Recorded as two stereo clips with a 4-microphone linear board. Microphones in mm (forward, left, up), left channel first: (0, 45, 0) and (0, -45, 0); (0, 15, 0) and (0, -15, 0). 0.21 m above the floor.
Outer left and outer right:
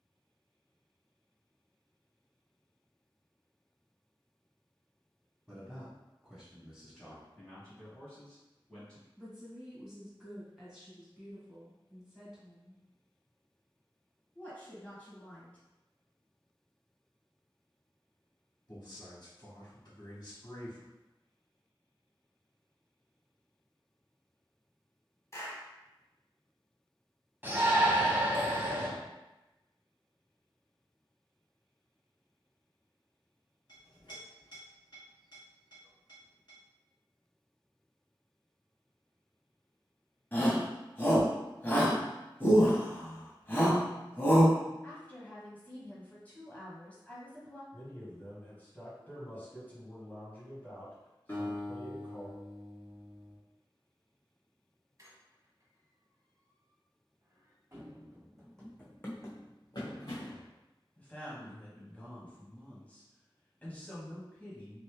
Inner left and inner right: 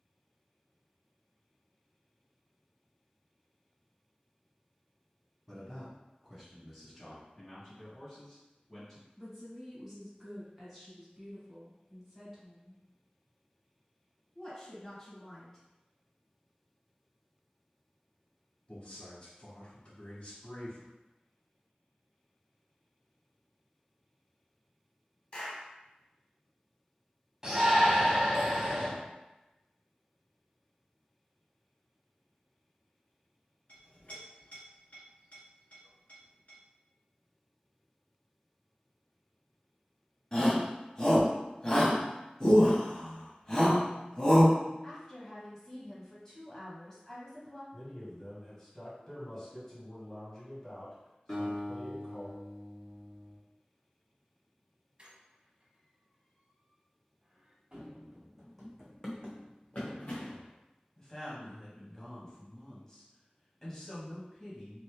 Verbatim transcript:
What about? Questioned Missus Jock. They mounted their horses, went to... But Zélie was as good as she was beautiful, and said to him, What should not you mind? Both sides fought with the greatest bravery. After having seen him for two hours, I was obliged. Many of them had stacked their muskets and were lounging about, some playing cards. The family had been gone for months, and so no pity,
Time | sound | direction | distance
5.5 | a man speaking | 5° left (ahead or behind) | 1.2 m
7.4 | a man speaking | 10° left (ahead or behind) | 1.5 m
9.2 | a woman speaking | centre (ahead or behind) | 1.6 m
14.3 | a woman speaking | 20° left (ahead or behind) | 1.7 m
18.7 | a man speaking | 45° left (ahead or behind) | 1.6 m
25.3 | a clap | 35° left (ahead or behind) | 1.1 m
27.4 | a shout | 25° right (ahead or behind) | 1.1 m
33.7 | a clink | 55° left (ahead or behind) | 1.7 m
40.3 | a shout | 25° left (ahead or behind) | 1.1 m
44.8 | a woman speaking | 20° left (ahead or behind) | 1.1 m
47.7 | a man speaking | 20° left (ahead or behind) | 1.2 m
51.3 | a guitar | 20° left (ahead or behind) | 1.8 m
55.0 | a squeak | 40° right (ahead or behind) | 0.8 m
57.7 | running footsteps | 25° right (ahead or behind) | 1.2 m
61.0 | a woman speaking | 15° left (ahead or behind) | 1.1 m